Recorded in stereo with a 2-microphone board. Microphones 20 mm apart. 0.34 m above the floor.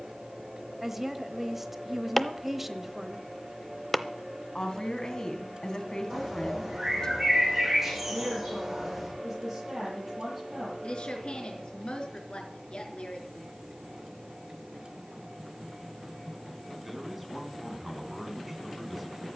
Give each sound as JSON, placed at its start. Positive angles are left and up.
{"t": 0.8, "sound": "a woman speaking", "side_deg": -10, "distance_m": 1.3}
{"t": 2.2, "sound": "chopping", "side_deg": 5, "distance_m": 0.7}
{"t": 4.5, "sound": "a woman speaking", "side_deg": 40, "distance_m": 3.5}
{"t": 6.1, "sound": "a bird", "side_deg": -15, "distance_m": 8.0}
{"t": 8.1, "sound": "a woman speaking", "side_deg": -25, "distance_m": 8.0}
{"t": 10.8, "sound": "a woman speaking", "side_deg": 65, "distance_m": 4.5}
{"t": 16.8, "sound": "a man speaking", "side_deg": -10, "distance_m": 3.5}